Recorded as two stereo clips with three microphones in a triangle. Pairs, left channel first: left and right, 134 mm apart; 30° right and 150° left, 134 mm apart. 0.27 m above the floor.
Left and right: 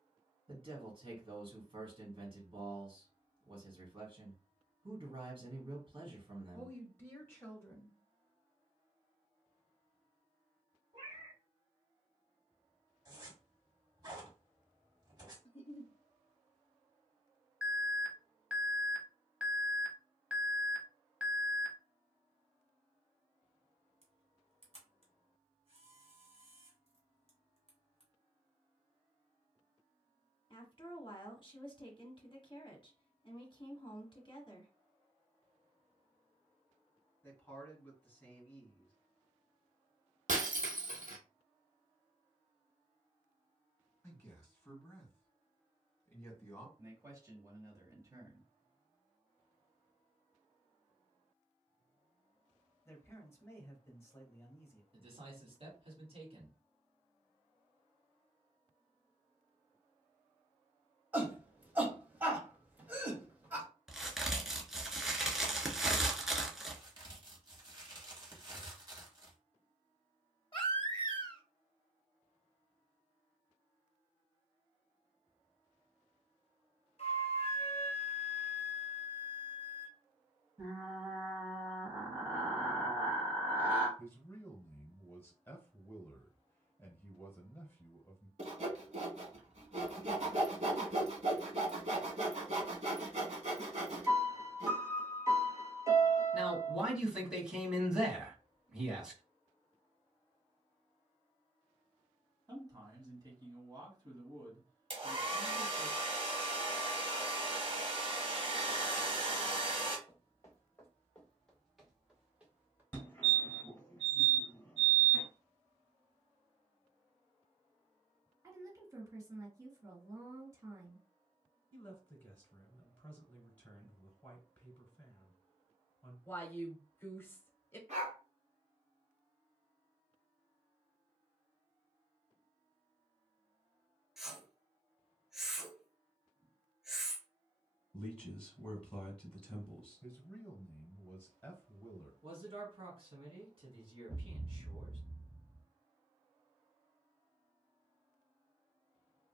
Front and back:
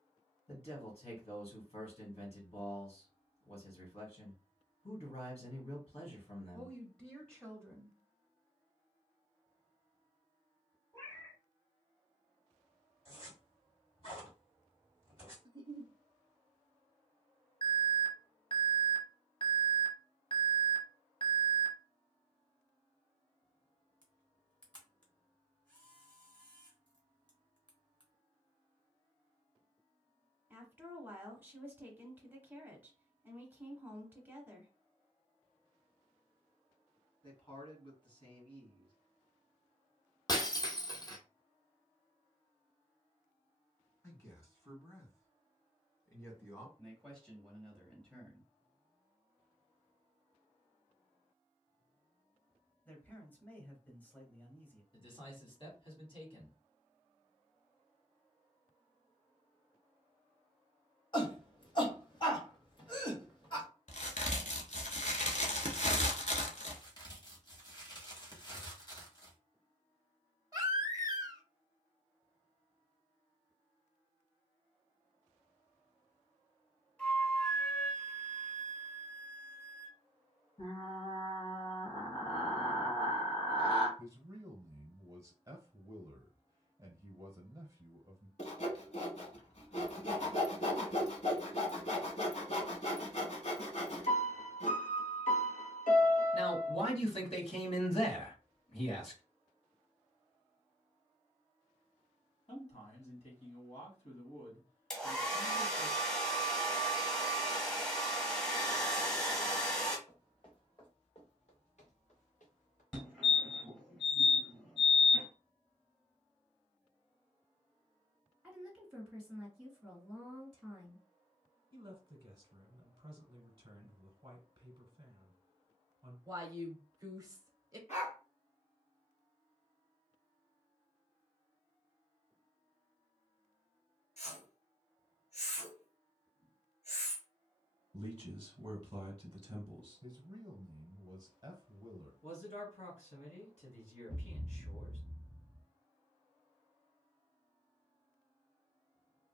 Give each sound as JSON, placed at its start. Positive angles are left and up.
{"t": 0.5, "sound": "a man speaking", "azimuth_deg": -50, "distance_m": 1.9}
{"t": 6.5, "sound": "a woman speaking", "azimuth_deg": 40, "distance_m": 1.0}
{"t": 10.9, "sound": "a cat meowing", "azimuth_deg": -95, "distance_m": 1.0}
{"t": 13.1, "sound": "a zipper", "azimuth_deg": -45, "distance_m": 2.0}
{"t": 15.4, "sound": "a giggle", "azimuth_deg": 110, "distance_m": 0.5}
{"t": 17.6, "sound": "an alarm", "azimuth_deg": -10, "distance_m": 0.8}
{"t": 24.0, "sound": "a camera shutter", "azimuth_deg": -110, "distance_m": 1.6}
{"t": 30.5, "sound": "a woman speaking", "azimuth_deg": 85, "distance_m": 1.1}
{"t": 37.2, "sound": "a man speaking", "azimuth_deg": 15, "distance_m": 2.0}
{"t": 40.3, "sound": "breaking glass", "azimuth_deg": -90, "distance_m": 0.9}
{"t": 44.0, "sound": "a man speaking", "azimuth_deg": 30, "distance_m": 1.8}
{"t": 46.8, "sound": "a man speaking", "azimuth_deg": -105, "distance_m": 1.7}
{"t": 52.9, "sound": "a man speaking", "azimuth_deg": 35, "distance_m": 1.1}
{"t": 54.9, "sound": "a man speaking", "azimuth_deg": -65, "distance_m": 1.6}
{"t": 61.1, "sound": "a shout", "azimuth_deg": -25, "distance_m": 1.4}
{"t": 63.9, "sound": "a crack", "azimuth_deg": -5, "distance_m": 0.9}
{"t": 66.7, "sound": "a crack", "azimuth_deg": -60, "distance_m": 1.3}
{"t": 70.5, "sound": "a baby crying", "azimuth_deg": 110, "distance_m": 0.8}
{"t": 77.0, "sound": "a flute", "azimuth_deg": 50, "distance_m": 0.9}
{"t": 80.6, "sound": "frying", "azimuth_deg": -25, "distance_m": 1.6}
{"t": 84.0, "sound": "a man speaking", "azimuth_deg": 130, "distance_m": 1.2}
{"t": 88.4, "sound": "sawing", "azimuth_deg": -60, "distance_m": 1.1}
{"t": 94.1, "sound": "a piano", "azimuth_deg": -25, "distance_m": 1.2}
{"t": 96.3, "sound": "a man speaking", "azimuth_deg": -5, "distance_m": 1.9}
{"t": 102.5, "sound": "a man speaking", "azimuth_deg": -35, "distance_m": 1.7}
{"t": 104.9, "sound": "a hair dryer", "azimuth_deg": -115, "distance_m": 1.1}
{"t": 110.1, "sound": "footsteps", "azimuth_deg": 30, "distance_m": 1.4}
{"t": 112.9, "sound": "a fire alarm", "azimuth_deg": 40, "distance_m": 2.0}
{"t": 118.4, "sound": "a woman speaking", "azimuth_deg": -125, "distance_m": 1.6}
{"t": 121.7, "sound": "a man speaking", "azimuth_deg": 155, "distance_m": 1.1}
{"t": 126.3, "sound": "a woman speaking", "azimuth_deg": 140, "distance_m": 0.9}
{"t": 127.9, "sound": "a dog barking", "azimuth_deg": -60, "distance_m": 1.6}
{"t": 134.2, "sound": "a whoosh", "azimuth_deg": -5, "distance_m": 1.0}
{"t": 137.9, "sound": "a man speaking", "azimuth_deg": 160, "distance_m": 1.3}
{"t": 140.0, "sound": "a man speaking", "azimuth_deg": 145, "distance_m": 1.2}
{"t": 142.2, "sound": "a man speaking", "azimuth_deg": -50, "distance_m": 1.8}
{"t": 144.1, "sound": "a thud", "azimuth_deg": -20, "distance_m": 2.0}